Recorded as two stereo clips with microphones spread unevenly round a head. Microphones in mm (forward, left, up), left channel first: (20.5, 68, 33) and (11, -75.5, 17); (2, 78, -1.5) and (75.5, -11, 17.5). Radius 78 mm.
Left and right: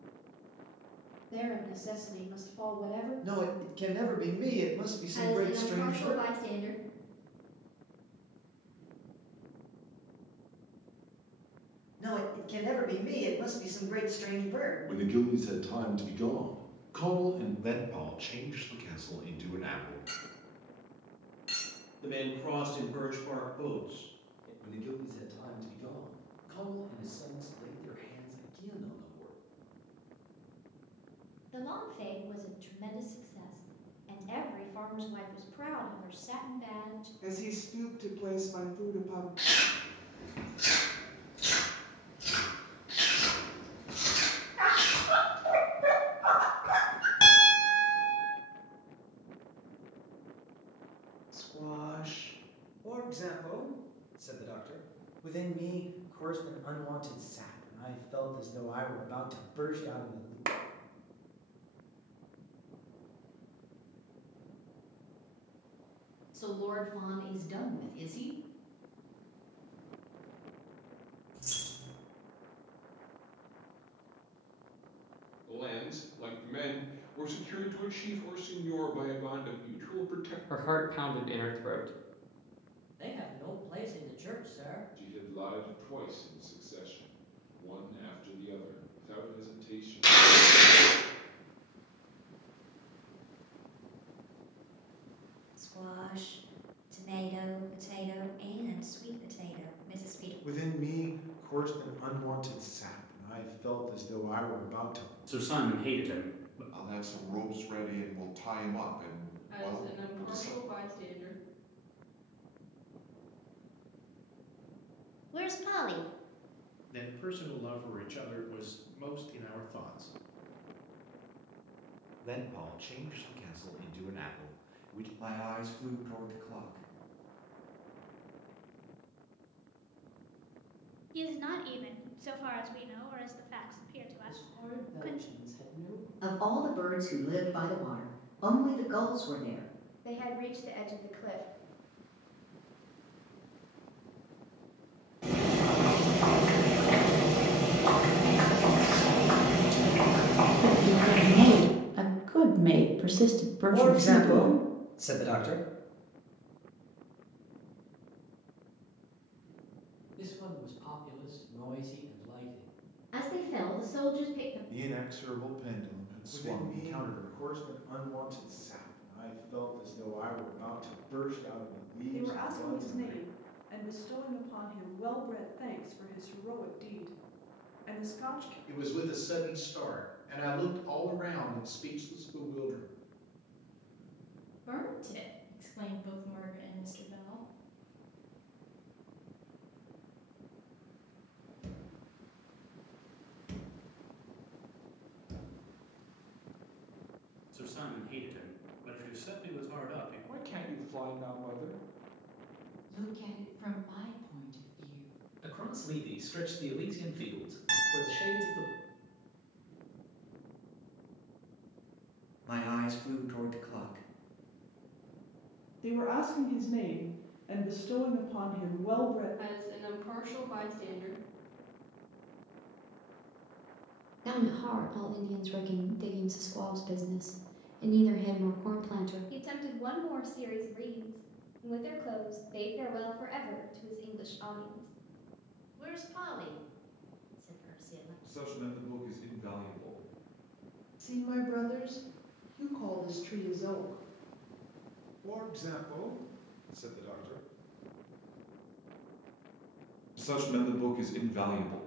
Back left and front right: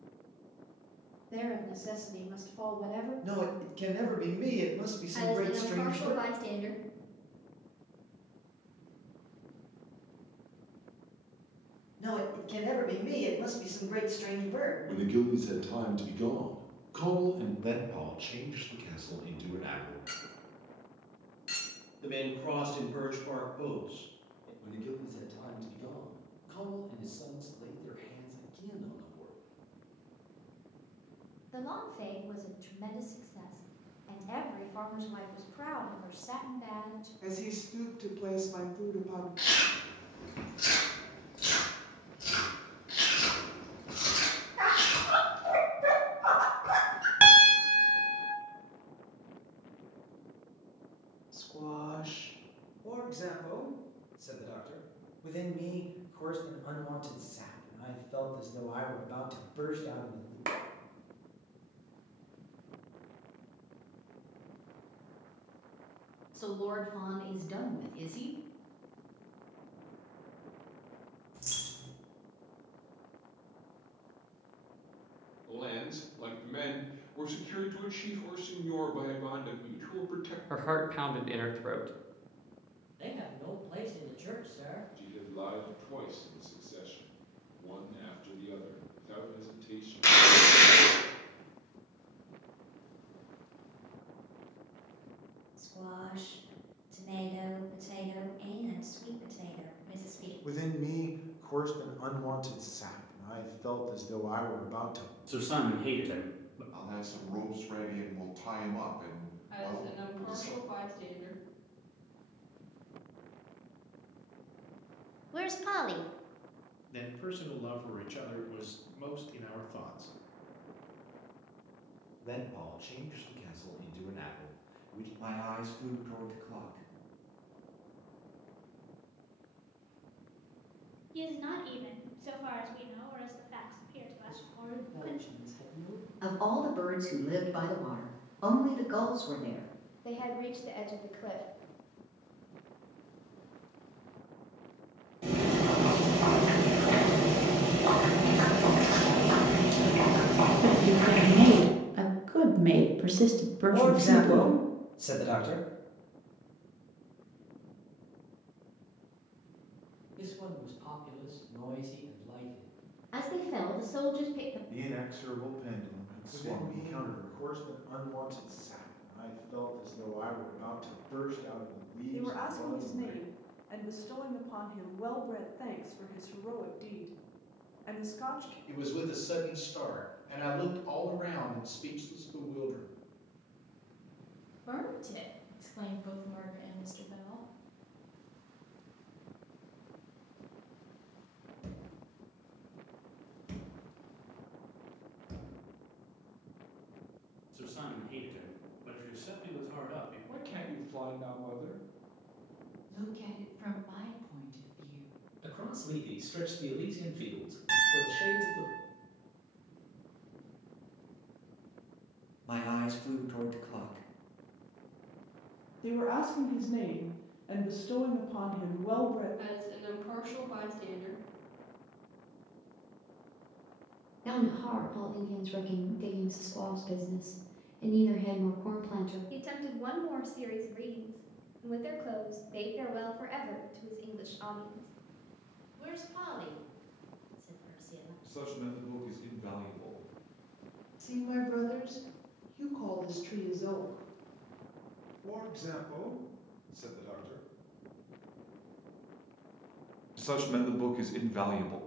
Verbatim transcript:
There of necessity must fall whatever. No, it, it can never be me. It must be some As great an strange impartial bird. bystander. No, it, it can never be me. It must be some great strange bird. When the Gilneys had time to be gone, Connell and Benpaw changed the castle into an apple. The men crossed in birch bark boats. When the Gilneys had time to be gone, Connell and his sons laid their hands again on the hoard. The Long Fete was a tremendous success, and every farmer's wife was proud of her satin badge. As he stooped to place my food upon... Squash. For example, said the doctor, within me coursed an unwanted sap, and I felt as though I were about to burst out of a loop. So Lord Fawn is done with, is he? The lands, like the men, were secured to a chief or seigneur by a bond of mutual protection. Her heart pounded in her throat. They have no place in the church, sir. She had lied twice in succession, one after the other, without hesitation. Squash, tomato, potato, and sweet potato, Missus Peters. Within me coursed an unwanted sap, and I felt as though I were about to... Sir Simon hated him. I'll have some ropes ready and we'll tie him up and... As well, an impartial bystander. Where's Polly? That personal love for each other was most in our thoughts. Benpaw changed the castle into an apple, which my eyes flew toward the clock. He is not even, so far as we know, or as the facts appear to us. Horrid Belgians had no... Of all the birds who lived by the water, only the gulls were there. They had reached the edge of the cliff. But if you had a maid, a good maid, persisted Bertram. For example, feebly. Said the doctor. This one was populous, noisy, and lighted. As they fell, the soldiers picked the... The inexorable pendulum had swung and countered her. Coursed an unwanted sap, and I felt as though I were about to burst out of the leaves. They were asking his name and bestowing upon him well-bred thanks for his heroic deed. And the Scotch... It was with a sudden start, and I looked all around in speechless bewilderment. Burnt it, exclaimed both Margaret and Mister Bell. Sir Simon hated him, but if Giuseppe was hard up... He... Why can't you fly now, Mother? Look at it from my point of view. Across Lethe stretched the Elysian fields, where the shades of the... My eyes flew toward the clock. They were asking his name and bestowing upon him well-bred... As an impartial bystander. Down at heart, all Indians reckon digging's a squaw's business, and neither him nor Cornplanter. He attempted one more series of readings, and with their close, bade farewell forever to his English audience. Where's Polly? Said Ursula. Such method book is invaluable. See, my brothers, you call this tree his oak. For example, said the doctor. Such method book is invaluable.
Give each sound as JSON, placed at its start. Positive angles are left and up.
{"t": 1.3, "sound": "a woman speaking", "azimuth_deg": 20, "distance_m": 1.4}
{"t": 3.2, "sound": "a man speaking", "azimuth_deg": -55, "distance_m": 0.7}
{"t": 5.1, "sound": "a woman speaking", "azimuth_deg": 45, "distance_m": 1.5}
{"t": 12.0, "sound": "a man speaking", "azimuth_deg": 105, "distance_m": 1.7}
{"t": 14.9, "sound": "a man speaking", "azimuth_deg": -10, "distance_m": 1.1}
{"t": 17.6, "sound": "a man speaking", "azimuth_deg": 0, "distance_m": 1.1}
{"t": 20.1, "sound": "a clink", "azimuth_deg": 140, "distance_m": 0.6}
{"t": 22.0, "sound": "a man speaking", "azimuth_deg": 130, "distance_m": 1.6}
{"t": 24.6, "sound": "a man speaking", "azimuth_deg": 100, "distance_m": 1.4}
{"t": 31.5, "sound": "a woman speaking", "azimuth_deg": 90, "distance_m": 0.8}
{"t": 37.2, "sound": "a woman speaking", "azimuth_deg": 50, "distance_m": 1.6}
{"t": 39.4, "sound": "chewing", "azimuth_deg": 140, "distance_m": 1.1}
{"t": 44.6, "sound": "a squeak", "azimuth_deg": -15, "distance_m": 1.4}
{"t": 47.2, "sound": "a piano", "azimuth_deg": 25, "distance_m": 0.8}
{"t": 51.3, "sound": "a woman speaking", "azimuth_deg": 85, "distance_m": 1.3}
{"t": 52.8, "sound": "a man speaking", "azimuth_deg": 155, "distance_m": 0.9}
{"t": 55.2, "sound": "a man speaking", "azimuth_deg": 150, "distance_m": 1.0}
{"t": 60.5, "sound": "a clap", "azimuth_deg": -80, "distance_m": 0.6}
{"t": 66.3, "sound": "a woman speaking", "azimuth_deg": 55, "distance_m": 1.0}
{"t": 71.3, "sound": "a dropped coin", "azimuth_deg": 15, "distance_m": 1.3}
{"t": 75.5, "sound": "a man speaking", "azimuth_deg": 75, "distance_m": 1.4}
{"t": 80.5, "sound": "a man speaking", "azimuth_deg": 40, "distance_m": 0.6}
{"t": 83.0, "sound": "a man speaking", "azimuth_deg": -25, "distance_m": 1.4}
{"t": 85.0, "sound": "a man speaking", "azimuth_deg": 135, "distance_m": 1.9}
{"t": 90.0, "sound": "tearing paper", "azimuth_deg": 130, "distance_m": 0.7}
{"t": 95.6, "sound": "a woman speaking", "azimuth_deg": -100, "distance_m": 1.0}
{"t": 100.4, "sound": "a man speaking", "azimuth_deg": 75, "distance_m": 0.7}
{"t": 105.3, "sound": "a man speaking", "azimuth_deg": -10, "distance_m": 1.8}
{"t": 106.7, "sound": "a man speaking", "azimuth_deg": -110, "distance_m": 0.9}
{"t": 109.5, "sound": "a woman speaking", "azimuth_deg": 85, "distance_m": 1.9}
{"t": 115.3, "sound": "a woman speaking", "azimuth_deg": 55, "distance_m": 0.5}
{"t": 116.9, "sound": "a man speaking", "azimuth_deg": 125, "distance_m": 0.5}
{"t": 122.2, "sound": "a man speaking", "azimuth_deg": -165, "distance_m": 0.5}
{"t": 125.2, "sound": "a man speaking", "azimuth_deg": -35, "distance_m": 1.2}
{"t": 131.1, "sound": "a woman speaking", "azimuth_deg": -100, "distance_m": 0.5}
{"t": 134.3, "sound": "a woman speaking", "azimuth_deg": 125, "distance_m": 1.8}
{"t": 136.2, "sound": "a woman speaking", "azimuth_deg": 30, "distance_m": 1.4}
{"t": 140.1, "sound": "a woman speaking", "azimuth_deg": 90, "distance_m": 0.9}
{"t": 145.2, "sound": "boiling", "azimuth_deg": -10, "distance_m": 1.5}
{"t": 150.6, "sound": "a woman speaking", "azimuth_deg": -35, "distance_m": 0.6}
{"t": 153.7, "sound": "a man speaking", "azimuth_deg": 155, "distance_m": 0.9}
{"t": 160.2, "sound": "a man speaking", "azimuth_deg": 25, "distance_m": 2.0}
{"t": 163.1, "sound": "a woman speaking", "azimuth_deg": 60, "distance_m": 0.9}
{"t": 164.7, "sound": "a man speaking", "azimuth_deg": -135, "distance_m": 0.8}
{"t": 166.3, "sound": "a man speaking", "azimuth_deg": 130, "distance_m": 1.5}
{"t": 172.1, "sound": "a woman speaking", "azimuth_deg": 65, "distance_m": 0.9}
{"t": 178.7, "sound": "a man speaking", "azimuth_deg": 95, "distance_m": 1.3}
{"t": 184.7, "sound": "a woman speaking", "azimuth_deg": 95, "distance_m": 0.6}
{"t": 191.6, "sound": "a thud", "azimuth_deg": -60, "distance_m": 0.8}
{"t": 197.5, "sound": "a man speaking", "azimuth_deg": -95, "distance_m": 1.0}
{"t": 200.3, "sound": "a man speaking", "azimuth_deg": -80, "distance_m": 0.6}
{"t": 202.9, "sound": "a woman speaking", "azimuth_deg": 25, "distance_m": 1.6}
{"t": 205.4, "sound": "a man speaking", "azimuth_deg": 0, "distance_m": 1.0}
{"t": 207.7, "sound": "a piano", "azimuth_deg": -100, "distance_m": 1.2}
{"t": 212.5, "sound": "a man speaking", "azimuth_deg": 100, "distance_m": 0.8}
{"t": 215.8, "sound": "a woman speaking", "azimuth_deg": 125, "distance_m": 0.5}
{"t": 219.4, "sound": "a woman speaking", "azimuth_deg": -25, "distance_m": 1.1}
{"t": 224.2, "sound": "a woman speaking", "azimuth_deg": -155, "distance_m": 0.5}
{"t": 229.3, "sound": "a woman speaking", "azimuth_deg": 25, "distance_m": 1.2}
{"t": 235.8, "sound": "a woman speaking", "azimuth_deg": -10, "distance_m": 1.4}
{"t": 238.2, "sound": "a man speaking", "azimuth_deg": 90, "distance_m": 0.9}
{"t": 241.0, "sound": "a woman speaking", "azimuth_deg": 140, "distance_m": 0.9}
{"t": 245.2, "sound": "a man speaking", "azimuth_deg": -100, "distance_m": 0.6}
{"t": 250.2, "sound": "a man speaking", "azimuth_deg": 50, "distance_m": 0.8}